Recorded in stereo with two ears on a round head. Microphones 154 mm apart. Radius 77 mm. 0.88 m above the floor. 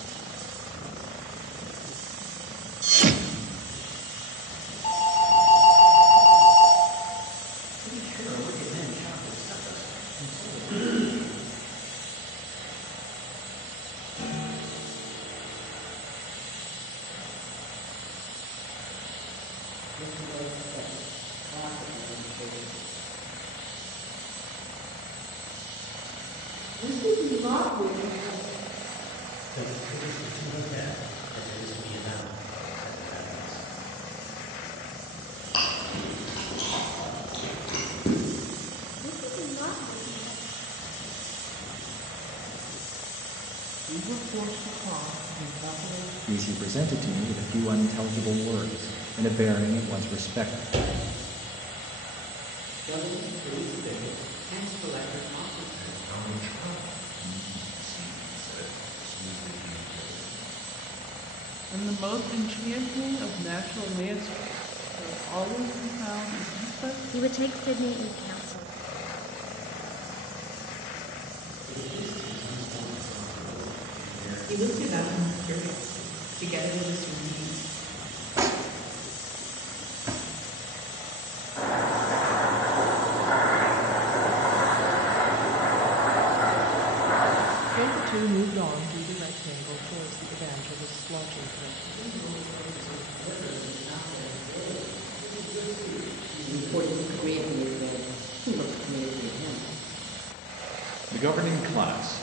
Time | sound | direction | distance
2.8 | a thud | 45° right (ahead or behind) | 0.6 m
4.8 | a phone ringing | 40° left (ahead or behind) | 1.4 m
7.8 | a man speaking | 10° right (ahead or behind) | 5.5 m
10.7 | a cough | 10° right (ahead or behind) | 5 m
14.2 | a guitar | 40° left (ahead or behind) | 1.9 m
20.0 | a man speaking | 30° right (ahead or behind) | 7 m
26.8 | a woman speaking | 30° right (ahead or behind) | 2.5 m
29.5 | a man speaking | 60° left (ahead or behind) | 4.5 m
35.5 | chewing | 30° left (ahead or behind) | 5 m
39.0 | a woman speaking | 45° left (ahead or behind) | 1.5 m
43.9 | a woman speaking | 40° right (ahead or behind) | 1.0 m
46.3 | a man speaking | 15° right (ahead or behind) | 1.1 m
50.7 | a door slam | 35° right (ahead or behind) | 1.6 m
52.9 | a man speaking | 45° right (ahead or behind) | 3 m
55.8 | a man speaking | 75° right (ahead or behind) | 3 m
61.7 | a woman speaking | 5° right (ahead or behind) | 1.3 m
67.1 | a woman speaking | 65° left (ahead or behind) | 0.8 m
71.7 | a man speaking | 55° right (ahead or behind) | 5 m
74.5 | a woman speaking | 50° right (ahead or behind) | 2.5 m
78.4 | cutlery clinking | 15° right (ahead or behind) | 0.8 m
81.5 | chopping | 15° left (ahead or behind) | 5 m
87.8 | a woman speaking | 45° right (ahead or behind) | 0.8 m
91.8 | a man speaking | 75° left (ahead or behind) | 3.5 m
93.1 | a man speaking | 80° right | 3 m
96.4 | a woman speaking | 65° right (ahead or behind) | 1.6 m
101.1 | a man speaking | 45° right (ahead or behind) | 1.2 m